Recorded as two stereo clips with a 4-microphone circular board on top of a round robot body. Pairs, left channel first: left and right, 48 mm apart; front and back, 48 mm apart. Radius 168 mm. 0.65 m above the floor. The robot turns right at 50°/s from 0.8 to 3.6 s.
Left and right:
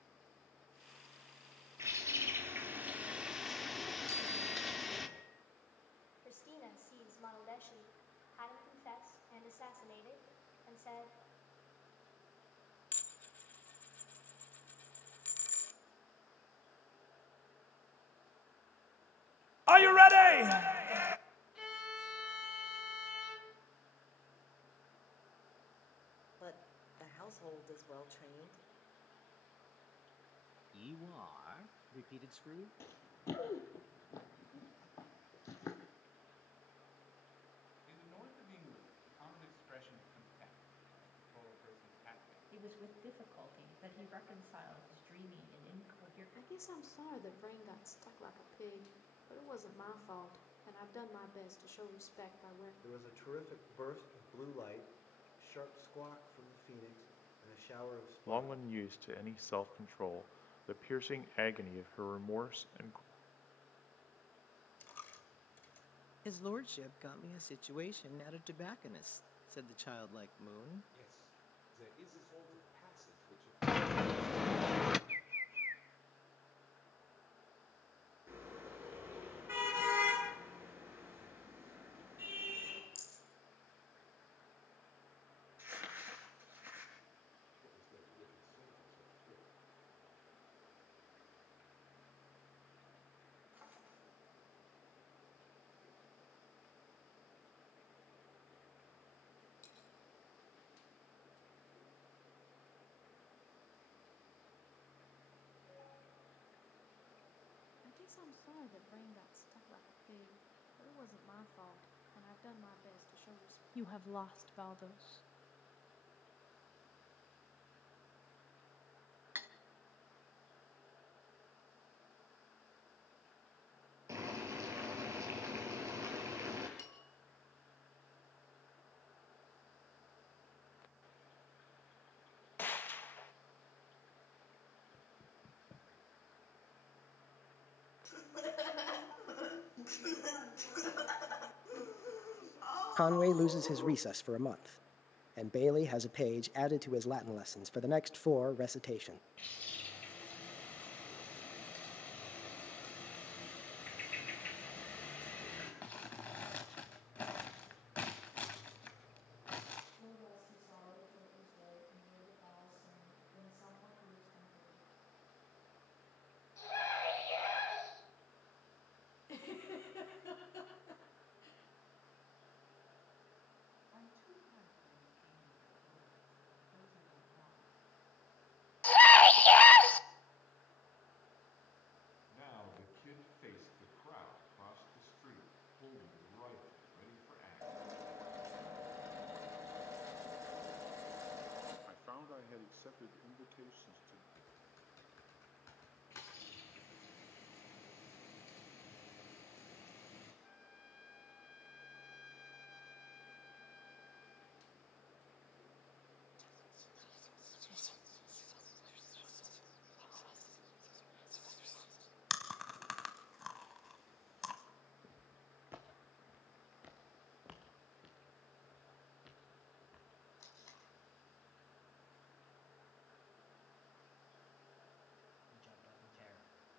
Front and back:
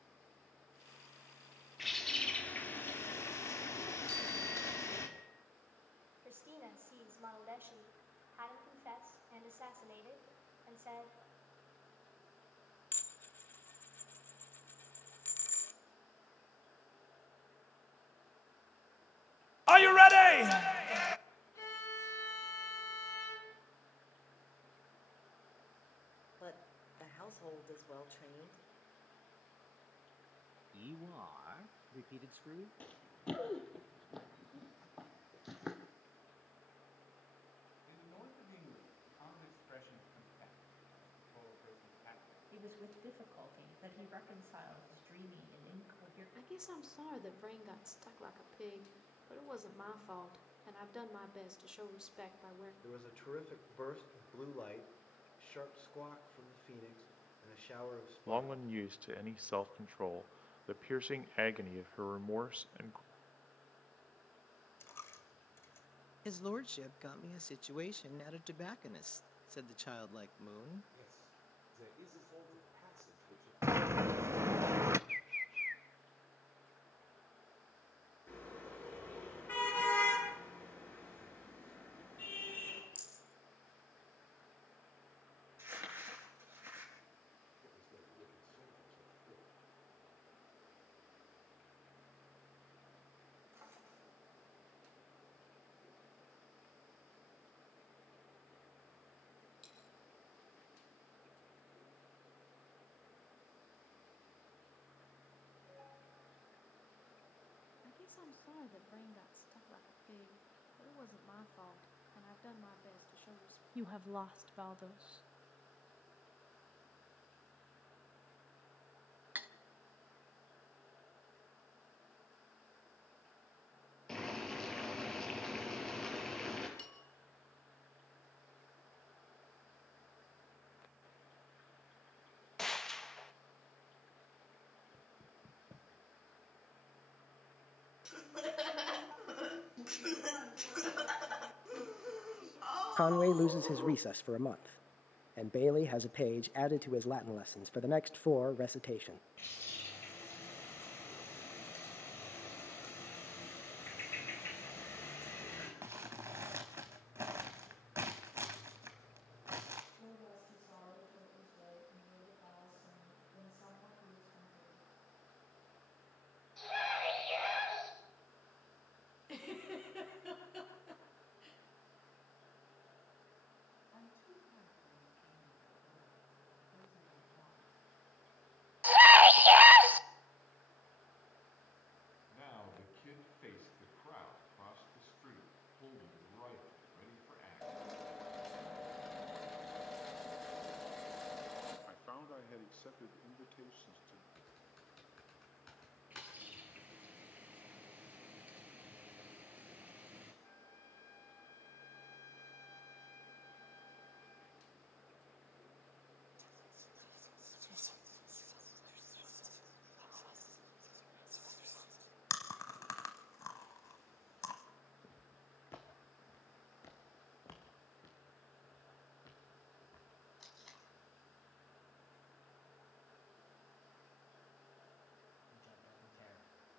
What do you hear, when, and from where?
1.8 s a bird: 95° right, 2.5 m; by 5.1 s straight ahead, 2.5 m
4.1 s a bicycle bell: 65° right, 6 m
6.2 s a woman speaking: 135° left, 4 m
12.9 s dishes clattering: 40° left, 0.9 m
19.7 s a shout: 90° right, 0.9 m
21.6 s a violin: 15° right, 3.5 m
26.4 s a woman speaking: 50° left, 2 m
30.7 s a man speaking: 155° right, 0.9 m
32.8 s running footsteps: 60° left, 1.1 m; by 35.9 s 95° left, 2.5 m
37.9 s a man speaking: 10° left, 4.5 m
42.5 s a woman speaking: 140° right, 4.5 m
46.4 s a woman speaking: 105° left, 2.5 m
52.8 s a man speaking: 65° left, 3.5 m
58.3 s a man speaking: 125° left, 0.9 m
64.8 s a dropped coin: 35° left, 1.4 m
66.2 s a man speaking: 60° left, 0.7 m
70.9 s a man speaking: straight behind, 2.5 m
73.6 s a sliding door: 175° right, 0.7 m
75.1 s a bird: 95° right, 0.9 m
78.3 s a car horn: 50° right, 7 m
83.0 s a rattle: 125° left, 5.5 m
85.6 s crumpling: 140° right, 5 m
87.6 s a man speaking: 65° left, 9 m
93.5 s a drawer: 145° right, 4.5 m
99.6 s a dropped coin: 95° left, 7.5 m
105.7 s a ringtone: 55° left, 9 m
107.8 s a woman speaking: 50° left, 2 m
113.8 s a woman speaking: 135° left, 1.0 m
119.3 s cutlery clinking: 130° right, 0.8 m
124.1 s boiling: 80° right, 4.5 m
126.8 s a bell: 70° left, 3 m
132.6 s a gunshot: 75° left, 1.3 m
134.9 s knocking: 150° left, 1.6 m
138.1 s laughter: 105° left, 1.3 m
143.0 s a man speaking: 5° left, 0.5 m
149.4 s a bird: 35° left, 5 m
155.8 s crumpling: 155° left, 0.7 m
159.9 s a woman speaking: 30° left, 7 m
166.6 s a scream: 80° left, 9.5 m
169.3 s a giggle: 90° left, 8 m
173.9 s a woman speaking: 45° right, 7 m
178.8 s a scream: 135° left, 1.0 m
182.3 s a man speaking: 55° left, 6 m
187.6 s a drill: 85° right, 5 m
191.9 s a man speaking: 60° right, 1.5 m
194.3 s typing on a keyboard: 80° left, 7.5 m
196.1 s a bird: 120° left, 3.5 m
200.4 s a trumpet: 10° right, 3 m
206.4 s whispering: 150° left, 1.1 m
212.3 s chewing: straight ahead, 0.8 m
215.0 s footsteps: 60° right, 2.5 m; by 220.1 s 5° right, 4.5 m
220.4 s tape being pulled: 90° left, 7 m
225.5 s a man speaking: 10° right, 5 m